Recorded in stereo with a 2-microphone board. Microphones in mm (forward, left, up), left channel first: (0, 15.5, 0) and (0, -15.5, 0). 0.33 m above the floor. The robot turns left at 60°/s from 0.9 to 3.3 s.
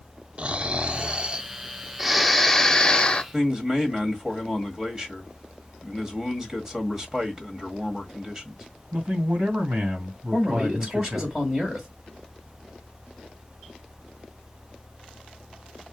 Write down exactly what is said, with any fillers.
Things may mend for him on the glacier, and his wounds get some respite under warmer conditions. Nothing would ever, ma'am. Formerly, its course was upon the earth.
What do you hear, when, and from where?
0.4 s snoring: 95° right, 0.6 m; by 3.2 s 125° left, 0.6 m
3.3 s a man speaking: 20° right (ahead or behind), 1.4 m
8.9 s a man speaking: 60° right (ahead or behind), 2 m
10.3 s a man speaking: 15° right (ahead or behind), 1.8 m